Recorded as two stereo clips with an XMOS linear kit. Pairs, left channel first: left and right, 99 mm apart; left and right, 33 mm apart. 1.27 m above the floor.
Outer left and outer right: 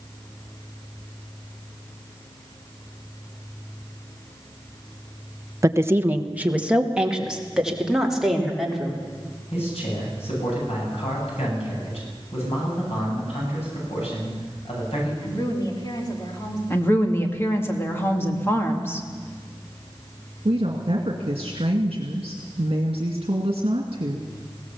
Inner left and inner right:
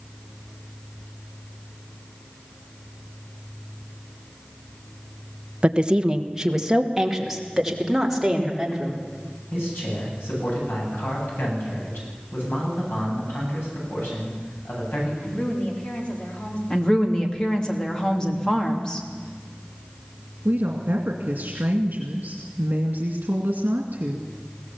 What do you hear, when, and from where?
5.6 s a woman speaking: 30° right (ahead or behind), 0.9 m; by 9.0 s 5° right (ahead or behind), 4 m
9.5 s a man speaking: 85° left, 9 m
15.2 s a woman speaking: 40° left (ahead or behind), 3.5 m
16.7 s a woman speaking: 25° left (ahead or behind), 2 m
20.4 s a woman speaking: 70° right (ahead or behind), 2 m